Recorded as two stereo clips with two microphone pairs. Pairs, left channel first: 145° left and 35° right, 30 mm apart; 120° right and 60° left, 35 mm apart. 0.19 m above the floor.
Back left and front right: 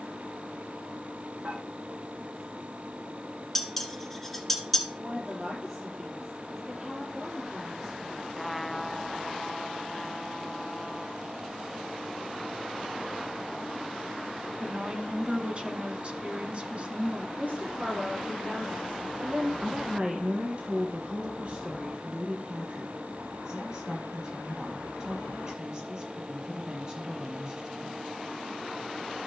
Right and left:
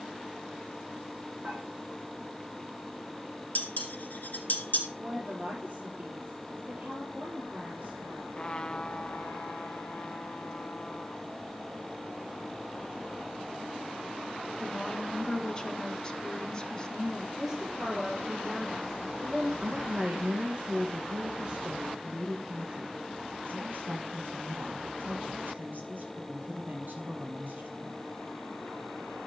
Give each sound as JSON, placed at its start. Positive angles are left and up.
{"t": 1.4, "sound": "dishes clattering", "azimuth_deg": 5, "distance_m": 8.5}
{"t": 3.5, "sound": "dishes clattering", "azimuth_deg": -130, "distance_m": 1.6}
{"t": 5.0, "sound": "a woman speaking", "azimuth_deg": 10, "distance_m": 4.5}
{"t": 8.4, "sound": "a trumpet", "azimuth_deg": -125, "distance_m": 0.9}
{"t": 14.6, "sound": "a woman speaking", "azimuth_deg": -65, "distance_m": 1.8}
{"t": 17.4, "sound": "a woman speaking", "azimuth_deg": -15, "distance_m": 5.0}
{"t": 19.6, "sound": "a woman speaking", "azimuth_deg": 0, "distance_m": 1.8}
{"t": 23.4, "sound": "a woman speaking", "azimuth_deg": 30, "distance_m": 5.0}